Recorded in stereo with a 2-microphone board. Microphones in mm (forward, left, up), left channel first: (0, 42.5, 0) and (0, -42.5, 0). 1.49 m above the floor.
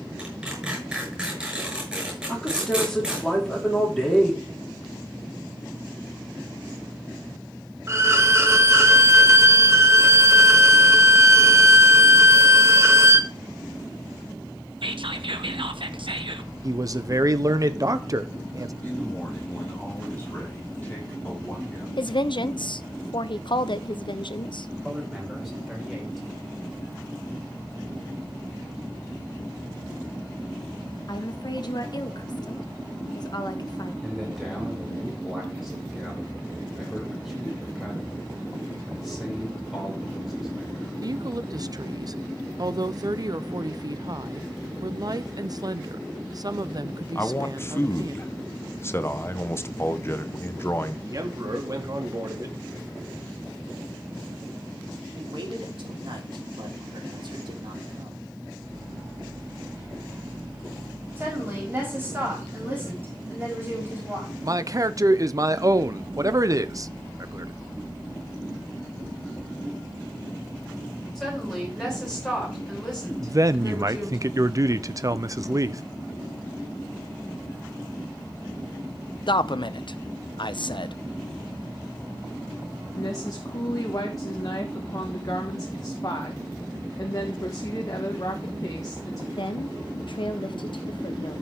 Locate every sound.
0.2 s tearing paper: 10° right (ahead or behind), 6.5 m
2.3 s a man speaking: 5° left (ahead or behind), 4 m
7.9 s a violin: 35° right (ahead or behind), 0.9 m
14.8 s whispering: 75° right (ahead or behind), 1.3 m
16.6 s a man speaking: 40° right (ahead or behind), 0.8 m
18.8 s a man speaking: 20° left (ahead or behind), 5 m
22.0 s a woman speaking: 70° left (ahead or behind), 0.7 m
24.8 s a man speaking: centre (ahead or behind), 6 m
31.1 s a woman speaking: 55° left (ahead or behind), 1.5 m
34.0 s a man speaking: centre (ahead or behind), 8.5 m
41.0 s a woman speaking: 50° right (ahead or behind), 0.6 m
47.1 s a man speaking: 30° left (ahead or behind), 0.8 m
51.0 s a man speaking: 45° right (ahead or behind), 2 m
55.2 s a man speaking: 70° right (ahead or behind), 3 m
61.2 s a woman speaking: 25° right (ahead or behind), 4.5 m
64.4 s a man speaking: 40° right (ahead or behind), 0.6 m
69.0 s chewing: 15° left (ahead or behind), 3 m
71.2 s a woman speaking: 5° left (ahead or behind), 9 m
73.2 s a man speaking: 40° right (ahead or behind), 0.6 m
79.3 s a man speaking: 65° left (ahead or behind), 0.6 m
83.0 s a woman speaking: 45° left (ahead or behind), 1.4 m
89.4 s a woman speaking: 70° left (ahead or behind), 0.8 m